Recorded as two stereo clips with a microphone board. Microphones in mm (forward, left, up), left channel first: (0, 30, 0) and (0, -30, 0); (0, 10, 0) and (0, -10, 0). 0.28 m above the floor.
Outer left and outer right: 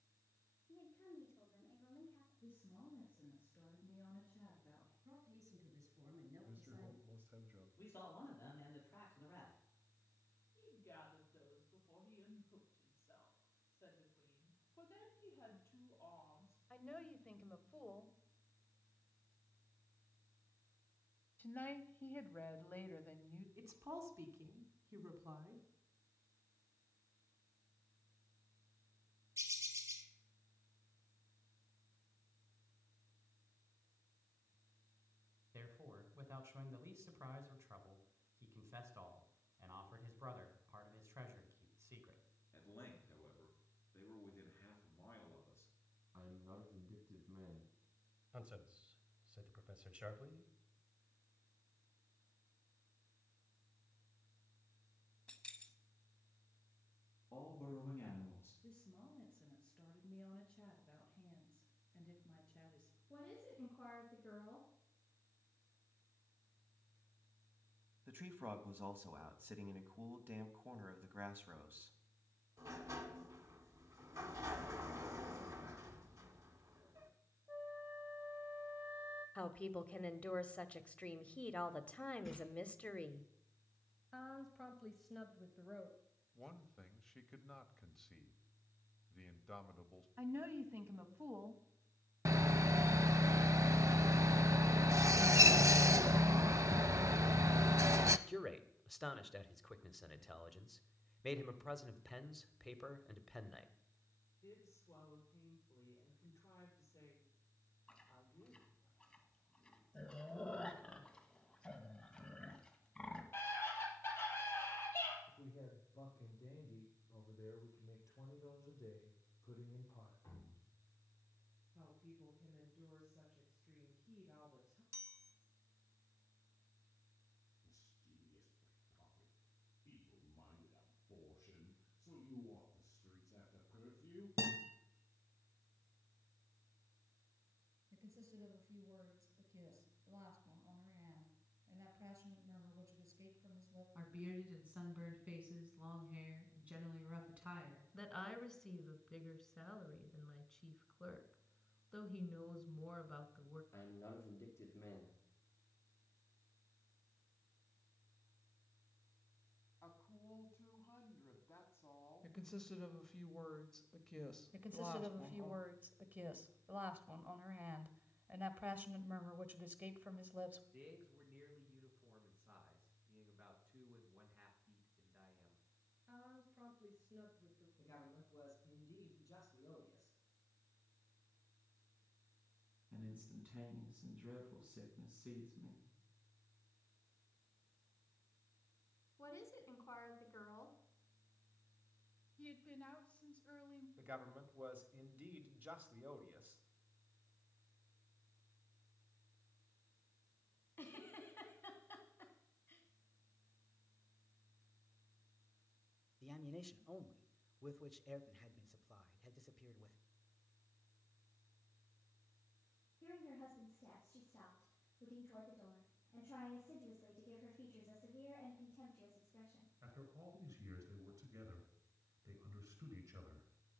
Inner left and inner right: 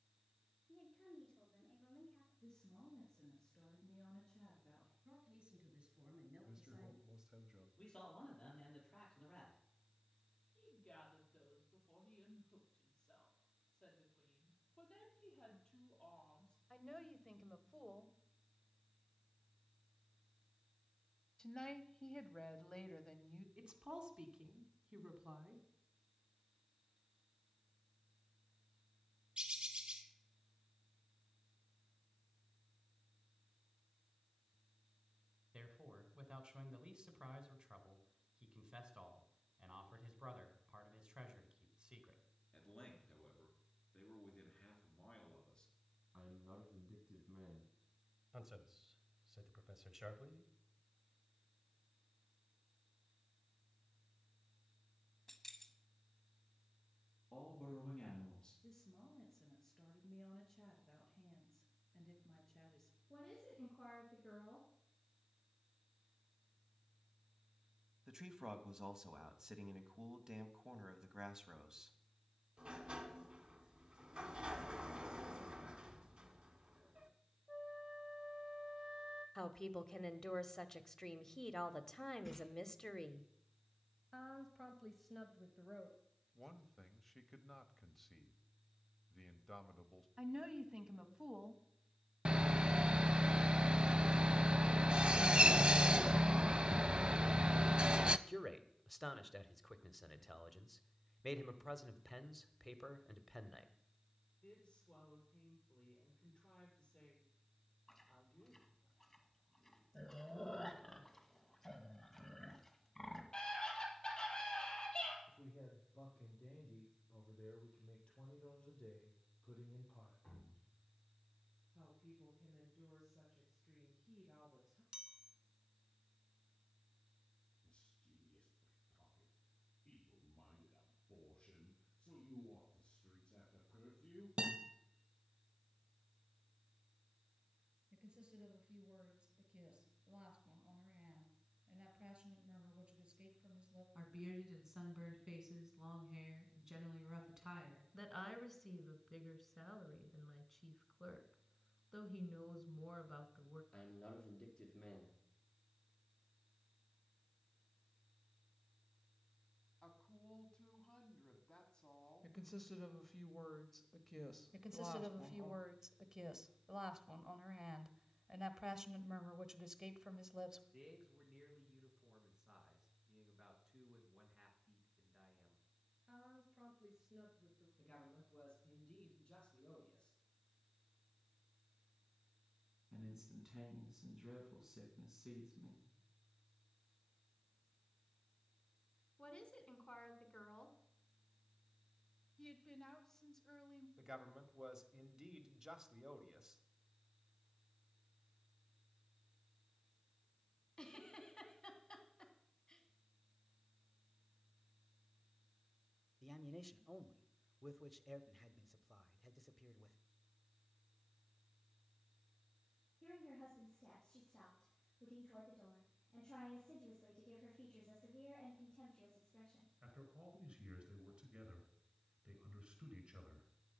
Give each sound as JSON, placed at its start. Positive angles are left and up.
{"t": 0.7, "sound": "a woman speaking", "side_deg": 45, "distance_m": 6.5}
{"t": 2.4, "sound": "a woman speaking", "side_deg": 35, "distance_m": 4.5}
{"t": 5.0, "sound": "a woman speaking", "side_deg": -70, "distance_m": 4.5}
{"t": 6.5, "sound": "a man speaking", "side_deg": -35, "distance_m": 1.6}
{"t": 7.8, "sound": "a man speaking", "side_deg": 45, "distance_m": 9.5}
{"t": 10.6, "sound": "a woman speaking", "side_deg": 45, "distance_m": 7.0}
{"t": 16.7, "sound": "a woman speaking", "side_deg": 20, "distance_m": 1.3}
{"t": 21.4, "sound": "a woman speaking", "side_deg": 35, "distance_m": 1.4}
{"t": 23.6, "sound": "a woman speaking", "side_deg": -60, "distance_m": 2.5}
{"t": 29.4, "sound": "a bird", "side_deg": -55, "distance_m": 1.5}
{"t": 35.5, "sound": "a man speaking", "side_deg": -60, "distance_m": 2.5}
{"t": 42.5, "sound": "a man speaking", "side_deg": 45, "distance_m": 4.0}
{"t": 46.1, "sound": "a man speaking", "side_deg": -55, "distance_m": 2.5}
{"t": 48.3, "sound": "a man speaking", "side_deg": -20, "distance_m": 1.6}
{"t": 55.3, "sound": "keys jangling", "side_deg": 20, "distance_m": 1.2}
{"t": 57.3, "sound": "a man speaking", "side_deg": 35, "distance_m": 5.0}
{"t": 58.6, "sound": "a woman speaking", "side_deg": 15, "distance_m": 5.5}
{"t": 63.1, "sound": "a woman speaking", "side_deg": 15, "distance_m": 4.0}
{"t": 68.1, "sound": "a man speaking", "side_deg": -35, "distance_m": 1.8}
{"t": 72.6, "sound": "a sliding door", "side_deg": -65, "distance_m": 1.7}
{"t": 77.5, "sound": "a flute", "side_deg": -30, "distance_m": 2.0}
{"t": 79.3, "sound": "a woman speaking", "side_deg": 25, "distance_m": 0.9}
{"t": 82.2, "sound": "a splash", "side_deg": 0, "distance_m": 3.5}
{"t": 84.1, "sound": "a woman speaking", "side_deg": 0, "distance_m": 1.6}
{"t": 86.3, "sound": "a man speaking", "side_deg": 5, "distance_m": 1.2}
{"t": 90.2, "sound": "a woman speaking", "side_deg": -45, "distance_m": 1.8}
{"t": 92.2, "sound": "sawing", "side_deg": -60, "distance_m": 0.5}
{"t": 98.3, "sound": "a man speaking", "side_deg": 5, "distance_m": 1.0}
{"t": 104.4, "sound": "a woman speaking", "side_deg": 60, "distance_m": 7.0}
{"t": 107.9, "sound": "chewing", "side_deg": 15, "distance_m": 1.9}
{"t": 113.3, "sound": "a scream", "side_deg": 45, "distance_m": 7.0}
{"t": 115.3, "sound": "a man speaking", "side_deg": 75, "distance_m": 7.5}
{"t": 120.2, "sound": "dripping", "side_deg": 55, "distance_m": 9.5}
{"t": 121.7, "sound": "a woman speaking", "side_deg": -15, "distance_m": 5.0}
{"t": 124.9, "sound": "a chime", "side_deg": -50, "distance_m": 1.1}
{"t": 127.6, "sound": "a man speaking", "side_deg": 75, "distance_m": 7.5}
{"t": 134.4, "sound": "a guitar", "side_deg": -70, "distance_m": 2.5}
{"t": 137.9, "sound": "a woman speaking", "side_deg": -70, "distance_m": 6.5}
{"t": 143.9, "sound": "a woman speaking", "side_deg": -25, "distance_m": 3.0}
{"t": 147.9, "sound": "a woman speaking", "side_deg": 10, "distance_m": 1.4}
{"t": 153.7, "sound": "a man speaking", "side_deg": 50, "distance_m": 5.0}
{"t": 159.8, "sound": "a woman speaking", "side_deg": 45, "distance_m": 2.0}
{"t": 162.2, "sound": "a woman speaking", "side_deg": 10, "distance_m": 1.2}
{"t": 164.5, "sound": "a woman speaking", "side_deg": -30, "distance_m": 1.4}
{"t": 170.7, "sound": "a man speaking", "side_deg": -30, "distance_m": 4.0}
{"t": 176.1, "sound": "a woman speaking", "side_deg": -30, "distance_m": 5.0}
{"t": 177.8, "sound": "a man speaking", "side_deg": 75, "distance_m": 6.5}
{"t": 182.9, "sound": "a man speaking", "side_deg": -25, "distance_m": 3.0}
{"t": 189.2, "sound": "a woman speaking", "side_deg": 60, "distance_m": 2.0}
{"t": 192.4, "sound": "a woman speaking", "side_deg": 20, "distance_m": 1.6}
{"t": 194.0, "sound": "a man speaking", "side_deg": -35, "distance_m": 1.7}
{"t": 200.8, "sound": "a giggle", "side_deg": 40, "distance_m": 2.0}
{"t": 206.2, "sound": "a man speaking", "side_deg": 5, "distance_m": 0.9}
{"t": 213.0, "sound": "a woman speaking", "side_deg": 40, "distance_m": 6.0}
{"t": 219.8, "sound": "a man speaking", "side_deg": -70, "distance_m": 4.0}